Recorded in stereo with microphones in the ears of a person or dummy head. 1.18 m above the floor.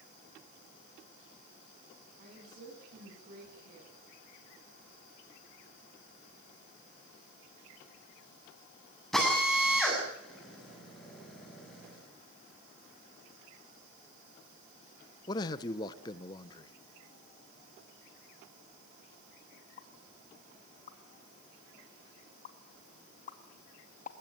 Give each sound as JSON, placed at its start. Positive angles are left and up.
{"t": 2.2, "sound": "a woman speaking", "side_deg": -55, "distance_m": 10.0}
{"t": 9.1, "sound": "a drill", "side_deg": 0, "distance_m": 8.0}
{"t": 15.3, "sound": "a man speaking", "side_deg": 25, "distance_m": 0.9}
{"t": 19.8, "sound": "a pop", "side_deg": 45, "distance_m": 2.0}